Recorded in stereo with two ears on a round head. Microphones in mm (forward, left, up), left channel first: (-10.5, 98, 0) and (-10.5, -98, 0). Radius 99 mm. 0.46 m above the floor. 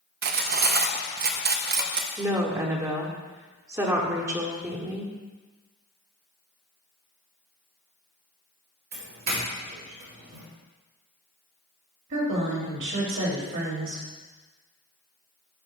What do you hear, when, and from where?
0.2 s cutlery clinking: 45° right (ahead or behind), 0.5 m
2.2 s a woman speaking: 15° right (ahead or behind), 0.9 m
8.9 s a doorbell: 45° right (ahead or behind), 2 m
12.1 s a woman speaking: 60° right (ahead or behind), 2.5 m